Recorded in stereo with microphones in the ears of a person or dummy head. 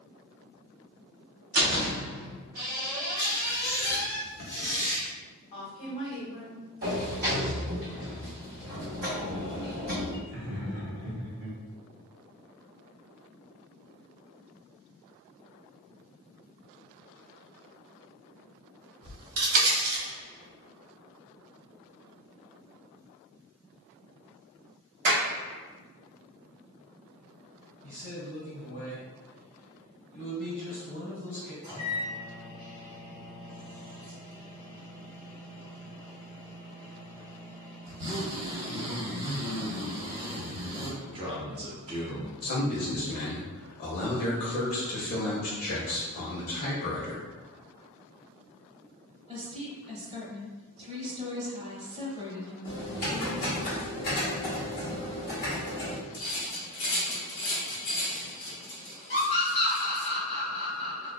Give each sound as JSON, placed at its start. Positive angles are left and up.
{"t": 1.5, "sound": "a door slam", "side_deg": -50, "distance_m": 1.3}
{"t": 3.2, "sound": "writing", "side_deg": 65, "distance_m": 0.9}
{"t": 5.5, "sound": "a woman speaking", "side_deg": 45, "distance_m": 1.1}
{"t": 6.8, "sound": "a sliding door", "side_deg": -40, "distance_m": 1.3}
{"t": 10.3, "sound": "laughter", "side_deg": -40, "distance_m": 0.8}
{"t": 19.0, "sound": "a crack", "side_deg": -50, "distance_m": 1.1}
{"t": 25.1, "sound": "a clap", "side_deg": -40, "distance_m": 0.8}
{"t": 27.8, "sound": "a man speaking", "side_deg": 45, "distance_m": 1.4}
{"t": 31.6, "sound": "a microwave", "side_deg": -30, "distance_m": 1.5}
{"t": 37.9, "sound": "a zipper", "side_deg": -35, "distance_m": 1.9}
{"t": 41.0, "sound": "a man speaking", "side_deg": -25, "distance_m": 0.6}
{"t": 42.4, "sound": "a man speaking", "side_deg": 50, "distance_m": 0.6}
{"t": 49.3, "sound": "a woman speaking", "side_deg": -30, "distance_m": 0.9}
{"t": 52.6, "sound": "typing on a keyboard", "side_deg": 30, "distance_m": 1.0}
{"t": 56.1, "sound": "a rattle", "side_deg": 55, "distance_m": 0.6}
{"t": 59.1, "sound": "a scream", "side_deg": 40, "distance_m": 1.0}